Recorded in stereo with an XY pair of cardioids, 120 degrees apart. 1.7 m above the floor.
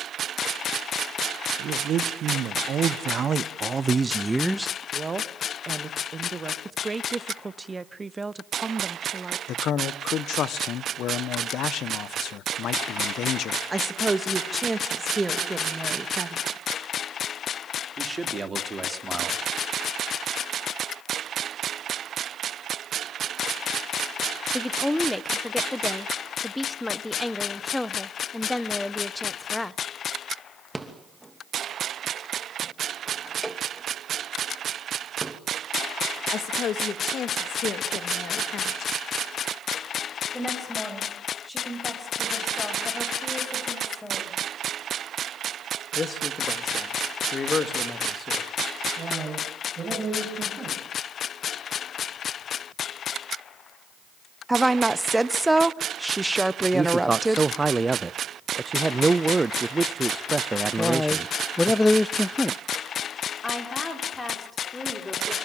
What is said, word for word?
You have lived here in the old valley all these years? Well, and it's indirect. With great difficulty I prevailed upon them till I... The colonel could trust him where a more dashing officer might be in danger. I suppose you have chances here of getting married, haven't you? You should be able to, I smiled. If we could only make her forget the day, the beast might be angry and kill her, and then there would be a chance for us. I suppose you have chances here of getting married, haven't you? The next morning, she confessed to herself that her tears had been silly. This was the bright side. The reverse of the metal sword. Why, whatever it is. Have I not said so? She sharply interrupted. Lucy thought so highly of it that she had no words with which to express her admiration. Why, whatever there is to hunt. I have passed through the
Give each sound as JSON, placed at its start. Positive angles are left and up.
{"t": 1.6, "sound": "a man speaking", "azimuth_deg": -60, "distance_m": 2.0}
{"t": 4.9, "sound": "a woman speaking", "azimuth_deg": -25, "distance_m": 1.7}
{"t": 6.7, "sound": "a woman speaking", "azimuth_deg": -15, "distance_m": 1.1}
{"t": 9.5, "sound": "a man speaking", "azimuth_deg": 65, "distance_m": 1.3}
{"t": 13.7, "sound": "a woman speaking", "azimuth_deg": -15, "distance_m": 2.0}
{"t": 18.0, "sound": "a man speaking", "azimuth_deg": -20, "distance_m": 3.5}
{"t": 24.5, "sound": "a woman speaking", "azimuth_deg": 10, "distance_m": 1.1}
{"t": 30.7, "sound": "a rattle", "azimuth_deg": -10, "distance_m": 2.5}
{"t": 36.3, "sound": "a woman speaking", "azimuth_deg": 55, "distance_m": 2.5}
{"t": 40.3, "sound": "a woman speaking", "azimuth_deg": 10, "distance_m": 8.0}
{"t": 46.0, "sound": "a man speaking", "azimuth_deg": 35, "distance_m": 2.5}
{"t": 49.0, "sound": "a man speaking", "azimuth_deg": -25, "distance_m": 8.5}
{"t": 54.5, "sound": "a woman speaking", "azimuth_deg": -5, "distance_m": 1.0}
{"t": 56.7, "sound": "a man speaking", "azimuth_deg": -15, "distance_m": 0.5}
{"t": 60.8, "sound": "a man speaking", "azimuth_deg": 15, "distance_m": 0.5}
{"t": 63.4, "sound": "a woman speaking", "azimuth_deg": 20, "distance_m": 6.0}